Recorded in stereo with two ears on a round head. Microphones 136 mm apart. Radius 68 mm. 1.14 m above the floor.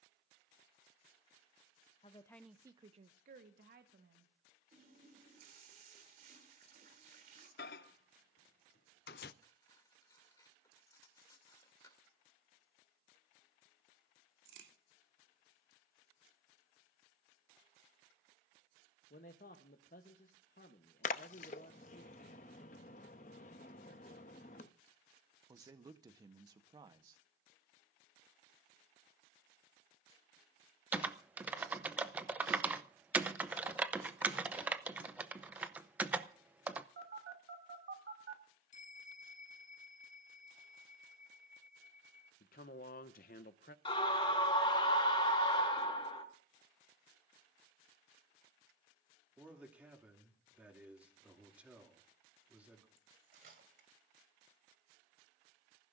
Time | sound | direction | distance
2.0 | a woman speaking | 35° left (ahead or behind) | 0.6 m
4.7 | a running tap | 55° right (ahead or behind) | 3 m
7.6 | a microwave | 70° left (ahead or behind) | 0.6 m
9.4 | cutlery clinking | 25° left (ahead or behind) | 2.5 m
14.4 | a crack | 80° right | 1.6 m
19.1 | a man speaking | 55° left (ahead or behind) | 0.9 m
21.0 | a splash | 50° left (ahead or behind) | 0.7 m
25.5 | a man speaking | 25° right (ahead or behind) | 0.8 m
30.9 | typing on a keyboard | 10° right (ahead or behind) | 0.6 m
37.0 | a phone buzzing | 75° right (ahead or behind) | 2.5 m
38.7 | a bell | 50° left (ahead or behind) | 1.7 m
42.4 | a man speaking | 60° left (ahead or behind) | 0.7 m
43.9 | a scream | 35° left (ahead or behind) | 2.5 m
49.4 | a man speaking | 10° right (ahead or behind) | 2.5 m
53.0 | cutlery clinking | 60° right (ahead or behind) | 3.5 m